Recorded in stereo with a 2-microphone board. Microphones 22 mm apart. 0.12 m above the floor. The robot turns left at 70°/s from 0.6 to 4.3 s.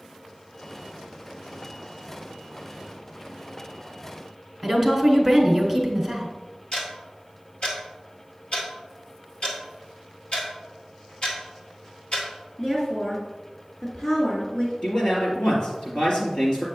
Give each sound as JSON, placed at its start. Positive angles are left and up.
{"t": 4.6, "sound": "a woman speaking", "side_deg": 5, "distance_m": 1.2}
{"t": 6.7, "sound": "ticking", "side_deg": 60, "distance_m": 2.0}
{"t": 12.6, "sound": "a woman speaking", "side_deg": 30, "distance_m": 2.0}
{"t": 14.8, "sound": "a man speaking", "side_deg": 40, "distance_m": 3.0}